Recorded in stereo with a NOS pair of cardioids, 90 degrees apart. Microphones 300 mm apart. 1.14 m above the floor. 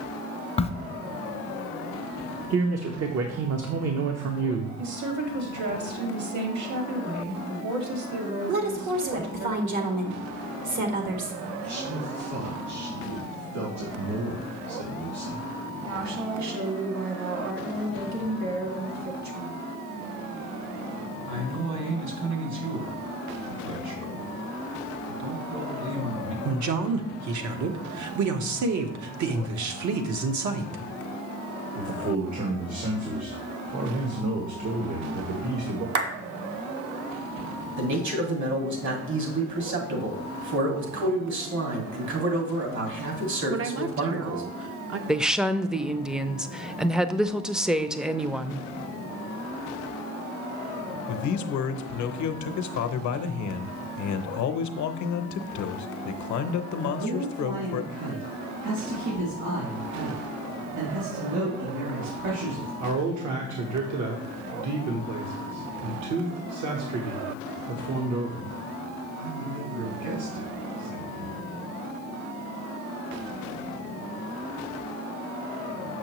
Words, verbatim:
Dear Mister Pickwick, he must only know it from you. His servant was dressed in the same shabby way, the horses they rode. Let us horsewhip the fine gentleman, said others. I should have thought she felt it more, said Lucy. Now shall I show you why thou art more naked and bare than a fig tree. I know I ain't as cunning as you are, but sure. Don't put all the blame on me. John, he shouted, we are saved. The English fleet is in sight. With a full return of the sensors, Parvin's nose told him that the beast of... The nature of the metal was not easily perceptible, for it was coated with slime and covered over about half its surface with barnacles. They shunned the Indians and had little to say to anyone. With these words, Pinocchio took his father by the hand, and, always walking on tiptoes, they climbed up the monster's throat where... has to keep his eye on and has to note the various pressures of... Our old tracks are drifted out deep in places, and toothed sastrugi have formed over. I would never have guessed it.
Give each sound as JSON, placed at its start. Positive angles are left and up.
{"t": 0.6, "sound": "a crack", "azimuth_deg": 20, "distance_m": 0.6}
{"t": 2.5, "sound": "a man speaking", "azimuth_deg": -55, "distance_m": 0.9}
{"t": 4.8, "sound": "a woman speaking", "azimuth_deg": -65, "distance_m": 2.0}
{"t": 8.5, "sound": "a woman speaking", "azimuth_deg": -70, "distance_m": 1.9}
{"t": 11.6, "sound": "a man speaking", "azimuth_deg": -65, "distance_m": 3.5}
{"t": 15.8, "sound": "a woman speaking", "azimuth_deg": -60, "distance_m": 2.5}
{"t": 21.3, "sound": "a man speaking", "azimuth_deg": -65, "distance_m": 2.5}
{"t": 26.4, "sound": "a man speaking", "azimuth_deg": -70, "distance_m": 1.1}
{"t": 31.8, "sound": "a man speaking", "azimuth_deg": -65, "distance_m": 1.7}
{"t": 36.0, "sound": "a clap", "azimuth_deg": -45, "distance_m": 1.5}
{"t": 37.8, "sound": "a man speaking", "azimuth_deg": -60, "distance_m": 2.5}
{"t": 43.5, "sound": "a woman speaking", "azimuth_deg": -45, "distance_m": 0.7}
{"t": 45.1, "sound": "a woman speaking", "azimuth_deg": 0, "distance_m": 0.5}
{"t": 51.1, "sound": "a man speaking", "azimuth_deg": 65, "distance_m": 0.7}
{"t": 56.8, "sound": "a man speaking", "azimuth_deg": -65, "distance_m": 2.5}
{"t": 62.8, "sound": "a man speaking", "azimuth_deg": -65, "distance_m": 1.3}
{"t": 69.2, "sound": "a man speaking", "azimuth_deg": -70, "distance_m": 3.5}